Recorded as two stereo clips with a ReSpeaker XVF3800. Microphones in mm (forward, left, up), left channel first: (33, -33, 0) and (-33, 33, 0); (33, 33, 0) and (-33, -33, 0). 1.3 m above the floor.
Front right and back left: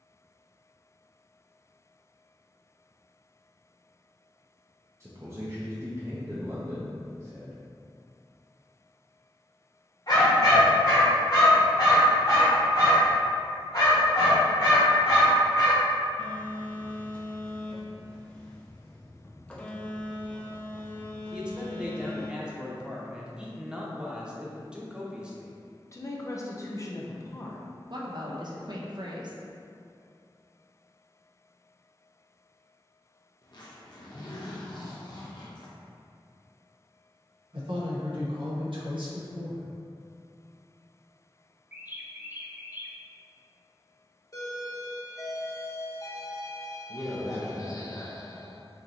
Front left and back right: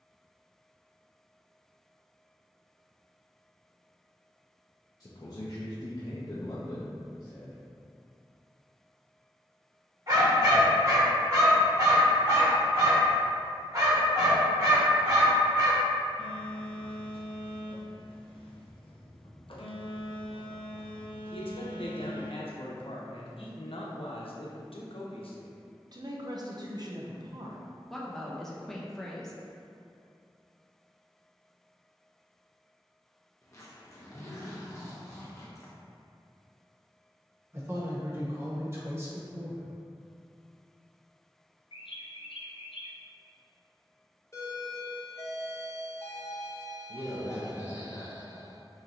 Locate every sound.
5.0 s a man speaking: 85° left, 0.6 m
10.1 s a dog barking: 85° right, 1.6 m
16.2 s a phone buzzing: 30° left, 0.6 m
21.3 s a man speaking: 55° left, 0.9 m
25.9 s a woman speaking: 100° right, 0.7 m
27.9 s a woman speaking: 130° left, 0.7 m
33.4 s a zipper: 10° right, 0.9 m
37.5 s a man speaking: 165° left, 1.3 m
41.7 s a bird: 65° left, 0.5 m
44.3 s a doorbell: 5° right, 0.8 m